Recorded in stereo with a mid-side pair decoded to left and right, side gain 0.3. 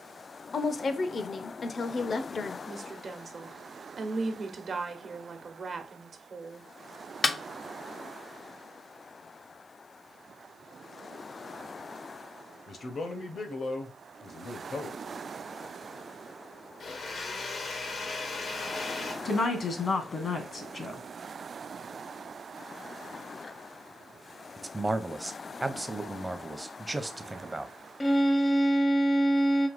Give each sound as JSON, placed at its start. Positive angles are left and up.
{"t": 0.5, "sound": "a woman speaking", "azimuth_deg": 60, "distance_m": 0.7}
{"t": 2.7, "sound": "a woman speaking", "azimuth_deg": -55, "distance_m": 1.0}
{"t": 7.2, "sound": "a snare drum", "azimuth_deg": 50, "distance_m": 0.5}
{"t": 12.7, "sound": "a man speaking", "azimuth_deg": 65, "distance_m": 0.8}
{"t": 16.8, "sound": "a blender", "azimuth_deg": 65, "distance_m": 0.8}
{"t": 19.2, "sound": "a woman speaking", "azimuth_deg": 65, "distance_m": 1.1}
{"t": 24.6, "sound": "a man speaking", "azimuth_deg": -15, "distance_m": 0.7}
{"t": 28.0, "sound": "a violin", "azimuth_deg": 40, "distance_m": 0.7}